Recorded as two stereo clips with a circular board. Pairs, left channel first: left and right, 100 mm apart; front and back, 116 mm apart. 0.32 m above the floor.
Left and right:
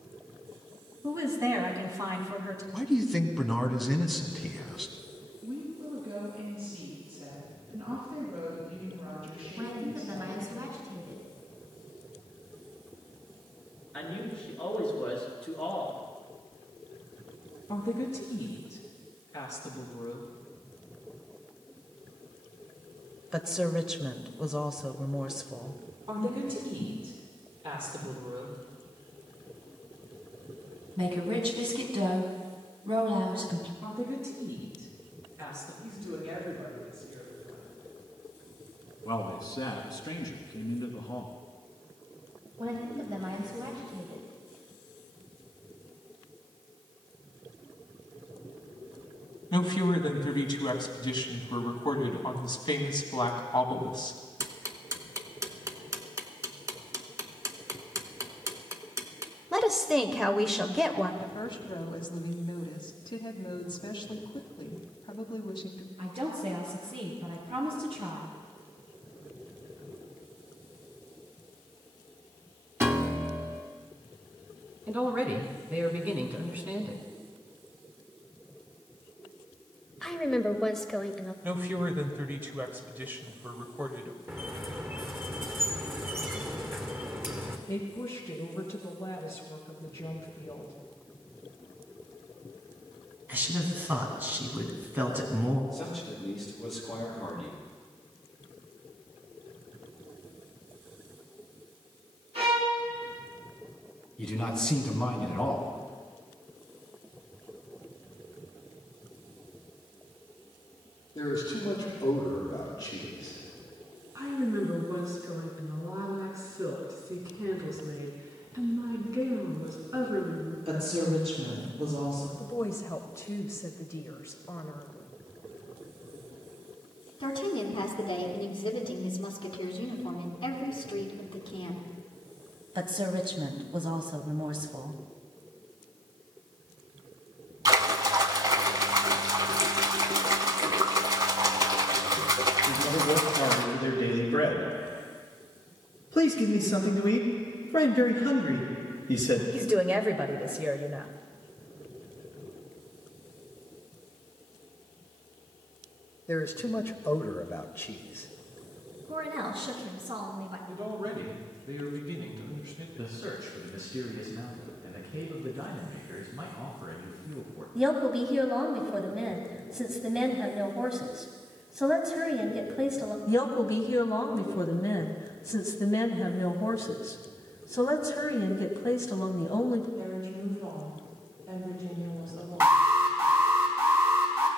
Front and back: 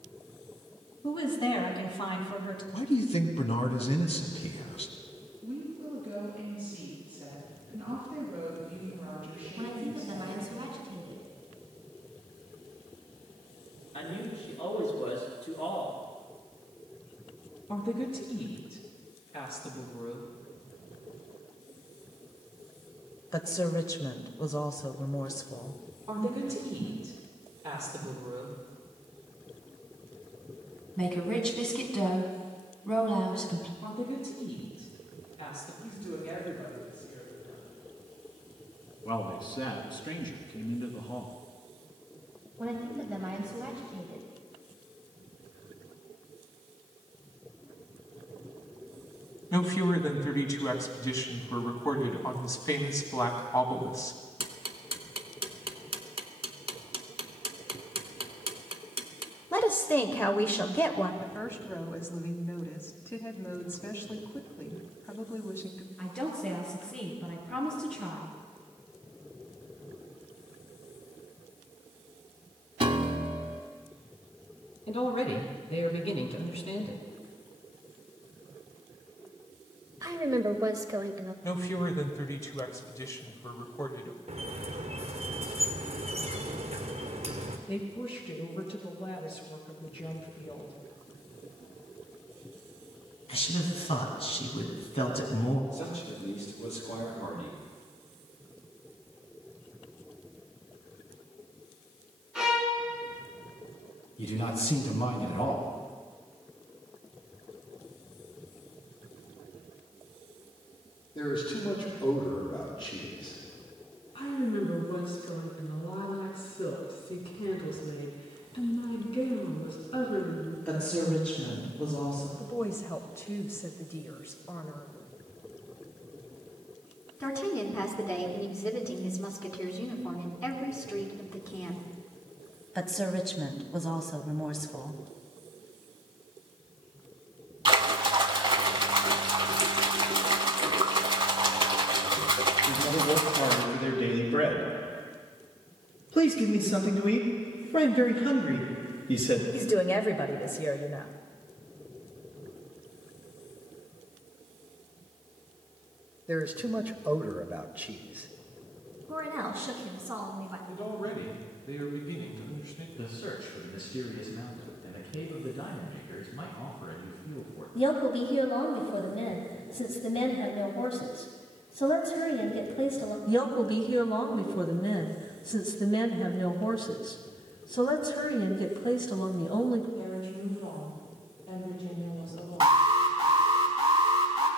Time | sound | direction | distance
1.0 | a woman speaking | 40° right | 3 m
2.7 | a man speaking | straight ahead | 2 m
5.4 | a woman speaking | 105° right | 8 m
9.6 | a woman speaking | 140° right | 3.5 m
13.9 | a man speaking | 10° left | 6.5 m
17.7 | a woman speaking | 35° left | 5.5 m
23.3 | a woman speaking | 10° right | 1.1 m
26.1 | a woman speaking | 120° right | 7 m
31.0 | a woman speaking | 80° right | 3.5 m
33.8 | a woman speaking | 25° right | 5.5 m
35.8 | a woman speaking | 80° right | 9 m
39.0 | a man speaking | 45° left | 3 m
42.6 | a woman speaking | 105° right | 2 m
49.5 | a woman speaking | 55° left | 2 m
54.4 | ticking | 145° right | 1.0 m
59.5 | a woman speaking | 10° right | 0.9 m
61.2 | a woman speaking | 65° left | 2.0 m
66.0 | a woman speaking | 85° right | 4.5 m
72.8 | a piano | 150° right | 1.7 m
74.9 | a man speaking | 15° right | 2.5 m
80.0 | a woman speaking | 170° left | 1.1 m
81.4 | a woman speaking | 35° right | 1.4 m
84.3 | a squeak | 155° right | 1.8 m
87.7 | a woman speaking | 30° left | 4 m
93.3 | a man speaking | 20° right | 3 m
95.7 | a man speaking | straight ahead | 7.5 m
102.3 | a violin | 95° right | 3 m
104.2 | a man speaking | 10° left | 3 m
111.2 | a man speaking | 45° left | 6.5 m
114.2 | a woman speaking | 35° right | 3 m
120.7 | a woman speaking | 80° right | 7.5 m
122.4 | a woman speaking | 50° left | 1.2 m
127.2 | a woman speaking | 65° left | 3 m
132.8 | a woman speaking | 90° right | 1.8 m
137.7 | a splash | 135° right | 0.7 m
142.7 | a man speaking | 40° left | 4 m
149.5 | a woman speaking | 35° right | 1.4 m
156.3 | a man speaking | 120° left | 0.9 m
159.1 | a woman speaking | 110° right | 3 m
160.7 | a man speaking | 55° right | 4.5 m
163.0 | a man speaking | 40° right | 3.5 m
167.8 | a woman speaking | 5° right | 1.9 m
173.3 | a woman speaking | 40° left | 1.7 m
180.0 | a woman speaking | 40° right | 8.5 m
182.6 | an alarm | 145° right | 3.5 m